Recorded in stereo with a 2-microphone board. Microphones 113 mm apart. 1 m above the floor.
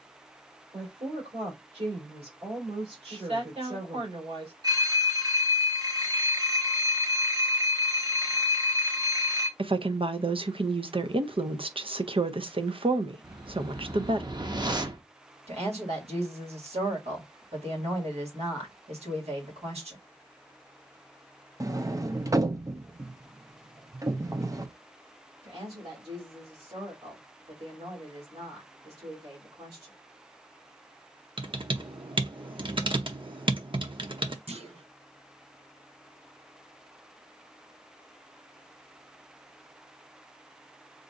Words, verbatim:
By four o'clock, Jamie was almost sure that someone... He sat down corner-wise. If I can buy those who can use their influence to secure this thing for me, so much the better. To answer that, Jesus is historical, but the anointed is not, is to evade the question. To answer that, Jesus is historical, but the anointed is not, is to evade the question.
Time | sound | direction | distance
0.7 | a woman speaking | 65° right (ahead or behind) | 3 m
3.1 | a woman speaking | 65° right (ahead or behind) | 3 m
4.6 | a phone ringing | 35° right (ahead or behind) | 1.0 m
9.6 | a woman speaking | 50° right (ahead or behind) | 0.5 m
13.2 | a whoosh | 40° right (ahead or behind) | 0.6 m
15.5 | a woman speaking | 70° right (ahead or behind) | 1.8 m
21.6 | a sliding door | 30° right (ahead or behind) | 0.5 m
25.4 | a woman speaking | 60° right (ahead or behind) | 3.5 m
31.4 | typing on a keyboard | 50° right (ahead or behind) | 0.6 m
34.5 | a clunk | 65° right (ahead or behind) | 3 m